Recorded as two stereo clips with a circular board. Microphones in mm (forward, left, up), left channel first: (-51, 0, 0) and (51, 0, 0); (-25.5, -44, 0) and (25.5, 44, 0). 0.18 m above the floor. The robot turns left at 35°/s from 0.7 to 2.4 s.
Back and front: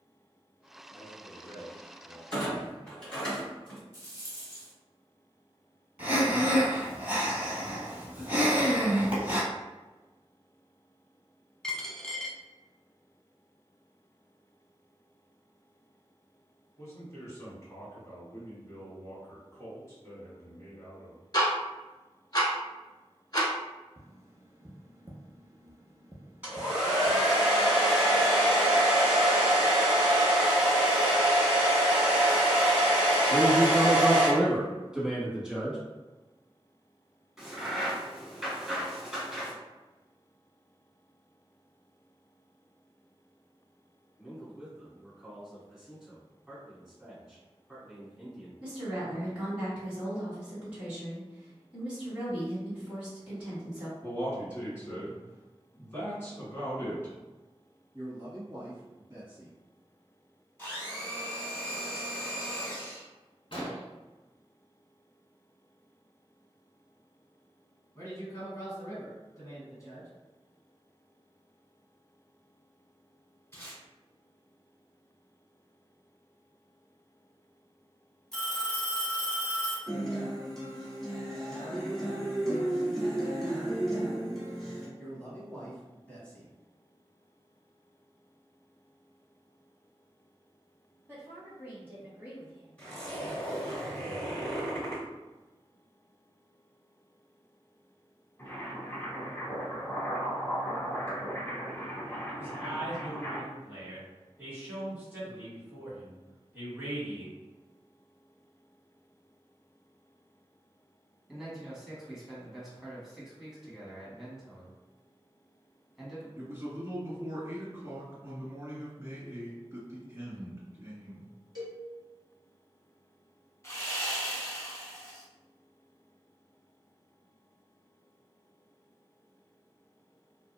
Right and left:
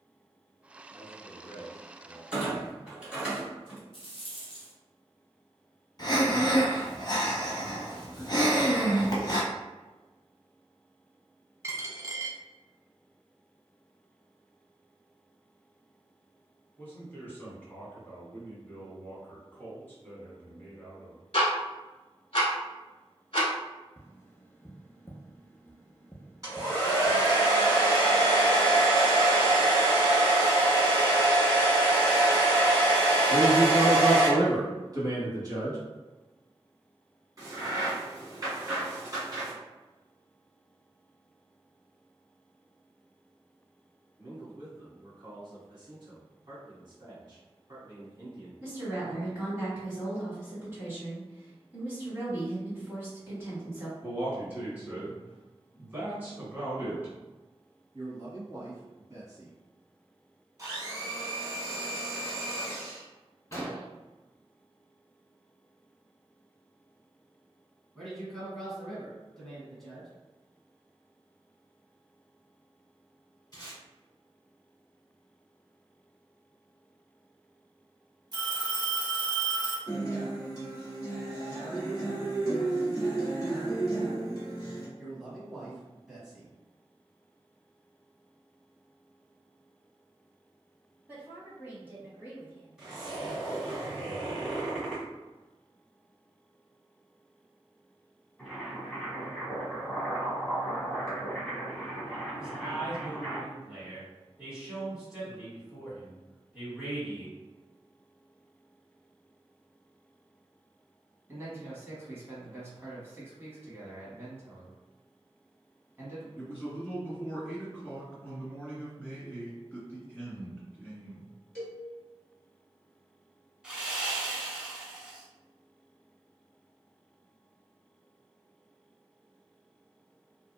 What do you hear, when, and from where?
0.9 s a man speaking: 90° right, 1.8 m; by 2.2 s 135° right, 1.8 m
2.3 s a clunk: 125° left, 1.6 m; by 3.8 s 120° left, 1.6 m
3.9 s a rattle: 125° right, 1.1 m
6.0 s breathing: 70° right, 0.9 m
11.6 s a dropped coin: 100° left, 0.5 m
16.8 s a man speaking: 170° right, 1.1 m
21.3 s ticking: 135° right, 0.6 m
24.0 s tapping: 55° right, 0.5 m
26.4 s a hair dryer: 65° left, 1.7 m
33.3 s a man speaking: 80° left, 1.2 m
37.4 s a crack: 80° left, 1.4 m
44.2 s a man speaking: 85° left, 1.9 m
48.6 s a woman speaking: 40° left, 1.6 m
54.0 s a man speaking: 120° left, 1.7 m
57.9 s a man speaking: 30° left, 1.7 m
60.6 s a blender: 110° left, 1.6 m
63.5 s an explosion: 175° right, 0.9 m
68.0 s a man speaking: 150° left, 1.4 m
73.5 s tape being pulled: 130° right, 1.3 m
78.3 s a phone ringing: 95° left, 1.8 m
79.9 s a guitar: 95° right, 1.1 m
85.0 s a man speaking: 140° left, 1.0 m
91.1 s a woman speaking: 30° left, 1.1 m
92.8 s a zipper: 135° left, 1.5 m
98.4 s boiling: 160° left, 1.3 m
102.4 s a man speaking: 10° right, 1.4 m
111.3 s a man speaking: 85° left, 1.0 m
116.4 s a man speaking: 45° right, 1.9 m
121.5 s a cowbell: 45° right, 1.2 m
123.6 s sawing: 135° left, 0.8 m